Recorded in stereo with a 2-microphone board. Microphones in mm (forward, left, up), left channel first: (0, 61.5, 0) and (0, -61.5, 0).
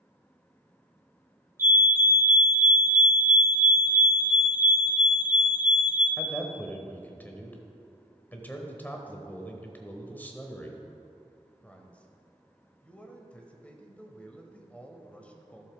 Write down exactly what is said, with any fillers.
Had that put in, he continued, and turned the top of the building into a little snuggery. Franz, you are anticipating the will of the all-Russian Court.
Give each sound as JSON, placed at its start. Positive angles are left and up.
{"t": 1.6, "sound": "a fire alarm", "side_deg": -20, "distance_m": 2.0}
{"t": 6.2, "sound": "a man speaking", "side_deg": 15, "distance_m": 1.1}
{"t": 11.6, "sound": "a man speaking", "side_deg": 10, "distance_m": 1.1}